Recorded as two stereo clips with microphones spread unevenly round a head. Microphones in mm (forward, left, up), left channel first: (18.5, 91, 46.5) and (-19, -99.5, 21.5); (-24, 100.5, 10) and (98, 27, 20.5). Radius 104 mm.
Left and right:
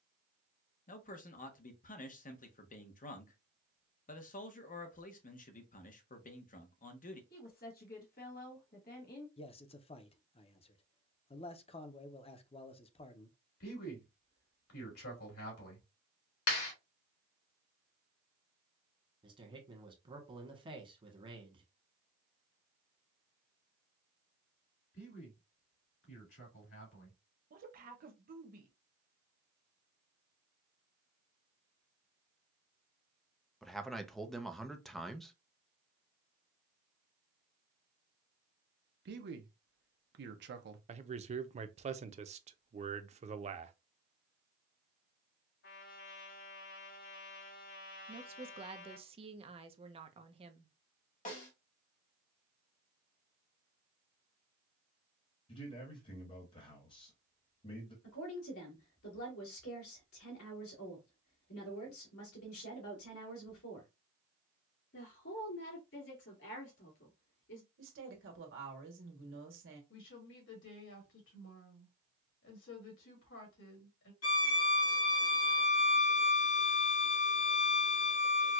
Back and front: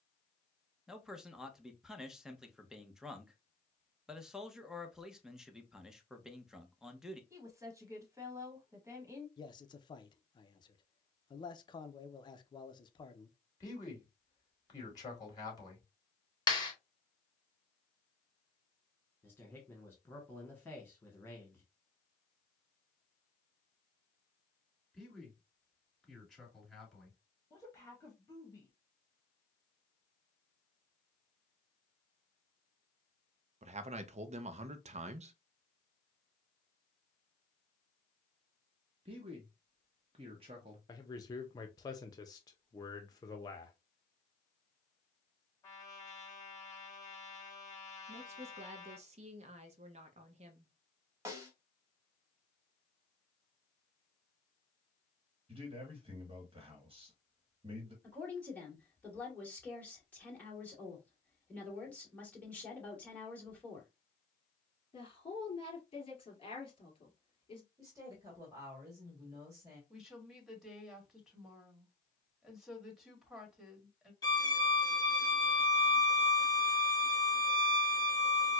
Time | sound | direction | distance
0.9 | a man speaking | 60° left | 0.8 m
7.3 | a woman speaking | 35° left | 1.5 m
9.4 | a man speaking | 130° left | 0.5 m
13.6 | a man speaking | 85° left | 2.5 m
16.5 | a clap | 90° left | 1.7 m
19.2 | a man speaking | 145° right | 1.2 m
24.9 | a man speaking | 60° left | 2.5 m
27.5 | a woman speaking | 140° right | 0.8 m
33.6 | a man speaking | 15° right | 0.5 m
39.0 | a man speaking | 90° right | 0.6 m
40.9 | a man speaking | 150° right | 0.5 m
45.6 | a trumpet | 85° left | 2.5 m
48.1 | a woman speaking | 60° right | 0.6 m
51.2 | a snare drum | 35° left | 1.5 m
55.5 | a man speaking | 20° left | 1.3 m
58.0 | a woman speaking | 70° left | 2 m
64.9 | a woman speaking | 100° left | 2.5 m
67.8 | a woman speaking | 105° right | 1.4 m
69.9 | a woman speaking | 55° left | 1.8 m
74.2 | a violin | 90° left | 2 m